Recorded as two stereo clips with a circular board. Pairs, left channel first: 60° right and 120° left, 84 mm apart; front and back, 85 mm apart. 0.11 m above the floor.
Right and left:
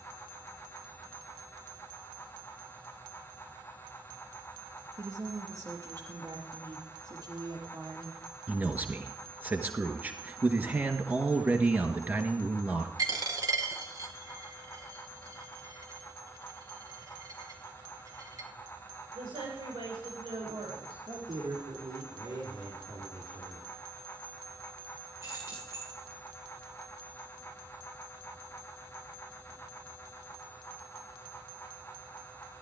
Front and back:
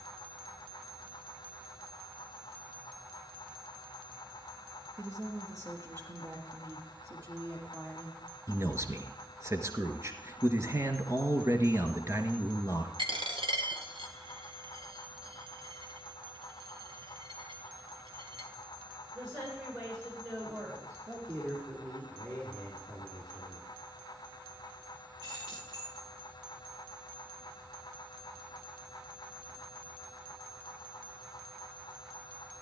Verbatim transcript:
It is only the soldiers come back for me, said Juliet quietly. He knows me, said Scrooge, with his hand already on the dining room lock. The sentry waits for the two words. Cut theater for me. Way ahead, television.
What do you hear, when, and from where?
5.0 s a woman speaking: 155° left, 3 m; by 8.2 s 135° left, 4 m
8.5 s a man speaking: 170° left, 1.5 m
13.0 s a dropped coin: 165° left, 2 m
19.1 s a woman speaking: 130° left, 7.5 m
21.1 s a man speaking: 130° left, 4 m
25.2 s keys jangling: 175° left, 6 m